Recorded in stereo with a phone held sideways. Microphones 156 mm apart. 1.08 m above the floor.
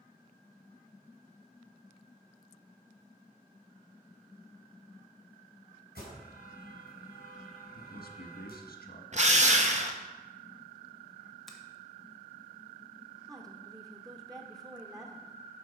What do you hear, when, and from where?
6.0 s an alarm: 70° left (ahead or behind), 5 m
7.7 s a man speaking: 75° left (ahead or behind), 1.3 m
9.1 s a drill: 45° right (ahead or behind), 0.9 m
11.5 s a finger snap: centre (ahead or behind), 1.3 m
13.3 s a woman speaking: 25° right (ahead or behind), 0.8 m